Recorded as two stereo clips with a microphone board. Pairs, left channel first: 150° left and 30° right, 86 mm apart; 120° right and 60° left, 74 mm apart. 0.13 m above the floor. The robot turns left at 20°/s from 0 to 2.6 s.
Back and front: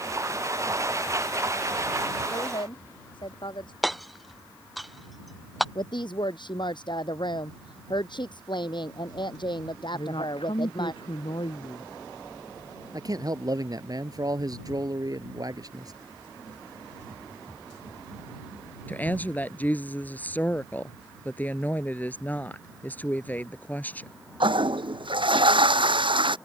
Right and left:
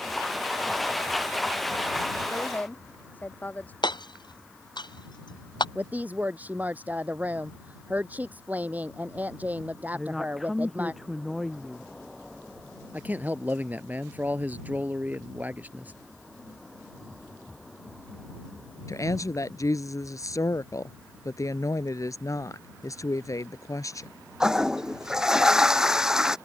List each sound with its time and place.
2.3 s a woman speaking: straight behind; by 3.7 s 170° left
3.8 s hammering: 120° right
5.8 s a woman speaking: 130° left
9.9 s a woman speaking: 150° left
12.9 s a man speaking: 5° right
18.9 s a woman speaking: 145° right
24.4 s a toilet flushing: 20° right